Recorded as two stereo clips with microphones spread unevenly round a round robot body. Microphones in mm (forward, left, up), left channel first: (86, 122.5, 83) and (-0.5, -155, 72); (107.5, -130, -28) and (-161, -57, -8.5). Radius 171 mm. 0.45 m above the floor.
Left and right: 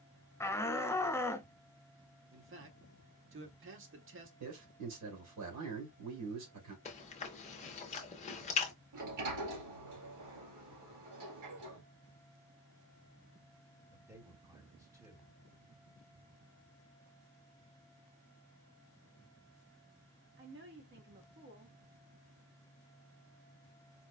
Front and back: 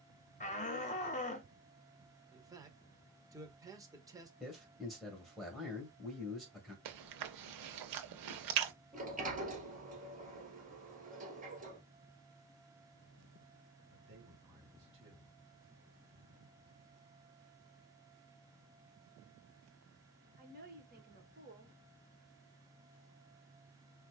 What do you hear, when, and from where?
0.4 s a shout: 5° right, 0.8 m
2.3 s a man speaking: 120° right, 1.1 m
4.4 s a man speaking: 105° right, 1.8 m
6.8 s chewing: 140° left, 0.6 m
8.9 s a sliding door: 135° right, 1.9 m
13.9 s a man speaking: straight behind, 1.7 m
20.4 s a woman speaking: 145° right, 1.6 m